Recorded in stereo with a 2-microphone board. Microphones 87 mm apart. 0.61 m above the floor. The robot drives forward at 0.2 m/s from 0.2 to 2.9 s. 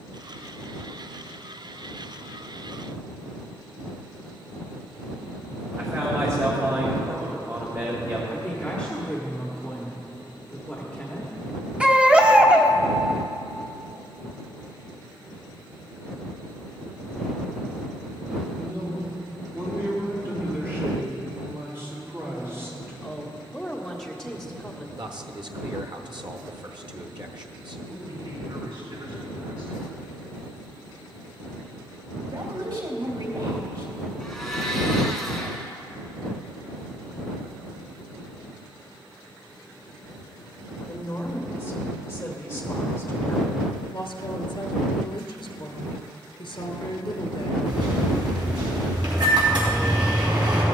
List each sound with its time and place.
5.8 s a man speaking: 35° right (ahead or behind), 2.5 m
8.3 s a woman speaking: 10° left (ahead or behind), 1.6 m
11.8 s a baby crying: 15° right (ahead or behind), 0.9 m
18.6 s a man speaking: 30° right (ahead or behind), 5 m
23.0 s a woman speaking: 5° left (ahead or behind), 1.8 m
25.0 s a man speaking: 60° right (ahead or behind), 1.1 m
27.9 s a man speaking: 75° right (ahead or behind), 5.5 m
32.2 s a woman speaking: 75° right (ahead or behind), 3 m
34.2 s a blender: 5° left (ahead or behind), 1.9 m
40.9 s a woman speaking: 30° left (ahead or behind), 2.5 m
43.9 s a woman speaking: 70° left (ahead or behind), 1.4 m
47.6 s a microwave: 60° right (ahead or behind), 4.5 m